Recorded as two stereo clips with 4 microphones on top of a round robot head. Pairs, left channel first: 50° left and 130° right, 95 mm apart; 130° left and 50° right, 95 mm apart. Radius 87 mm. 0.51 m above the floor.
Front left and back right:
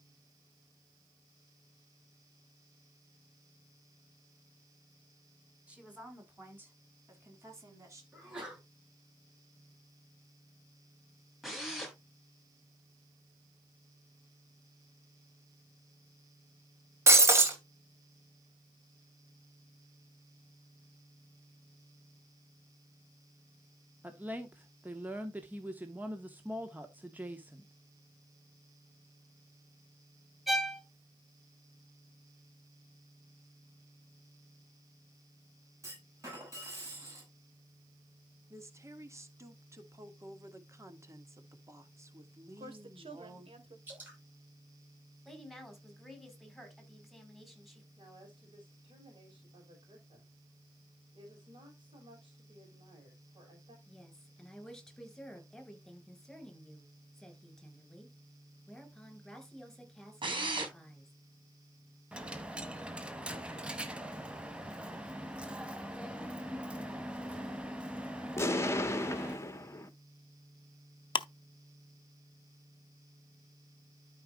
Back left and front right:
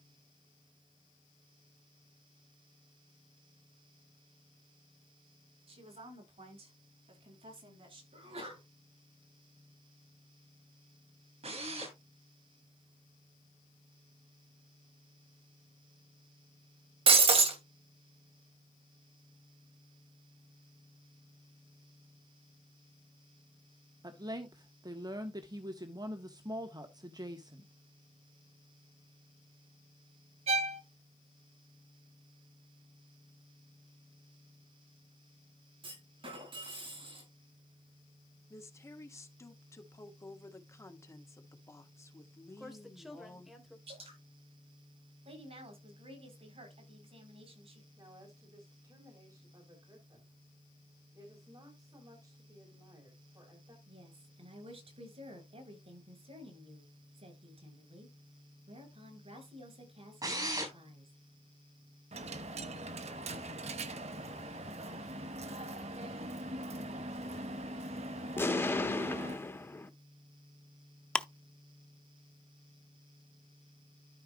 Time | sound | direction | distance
5.7 | a woman speaking | 55° right | 4.5 m
8.1 | a sneeze | 50° right | 7.5 m
11.4 | a drill | 45° right | 4 m
17.1 | breaking glass | 70° right | 2 m
24.0 | a woman speaking | 65° right | 1.3 m
30.5 | a violin | 45° right | 1.6 m
35.8 | a clunk | 70° right | 7 m
38.5 | a woman speaking | straight behind | 1.7 m
42.5 | a woman speaking | 135° right | 3 m
43.9 | dripping | 60° right | 8 m
45.2 | a woman speaking | 45° right | 4 m
48.0 | a woman speaking | 95° right | 4.5 m
53.9 | a woman speaking | 35° right | 4 m
60.2 | a drill | 100° right | 5 m
62.1 | a dropped coin | 50° right | 1.1 m
68.4 | an explosion | 85° left | 1.3 m
71.2 | ticking | 55° left | 0.7 m